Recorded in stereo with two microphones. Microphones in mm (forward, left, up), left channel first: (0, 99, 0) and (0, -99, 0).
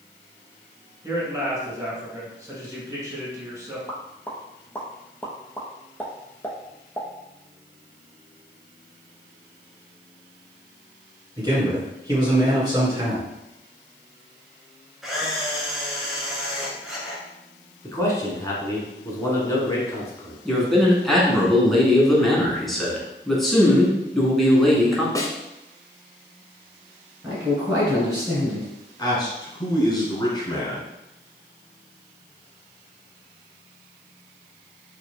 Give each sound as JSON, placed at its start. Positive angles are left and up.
{"t": 1.0, "sound": "a man speaking", "side_deg": -15, "distance_m": 1.2}
{"t": 3.9, "sound": "a pop", "side_deg": 10, "distance_m": 1.0}
{"t": 11.4, "sound": "a man speaking", "side_deg": -20, "distance_m": 1.9}
{"t": 15.0, "sound": "a camera shutter", "side_deg": 0, "distance_m": 1.0}
{"t": 17.8, "sound": "a man speaking", "side_deg": 15, "distance_m": 1.1}
{"t": 20.4, "sound": "a man speaking", "side_deg": 0, "distance_m": 1.2}
{"t": 25.1, "sound": "a snare drum", "side_deg": 15, "distance_m": 0.6}
{"t": 27.2, "sound": "a man speaking", "side_deg": -20, "distance_m": 1.4}
{"t": 29.0, "sound": "a man speaking", "side_deg": 20, "distance_m": 1.4}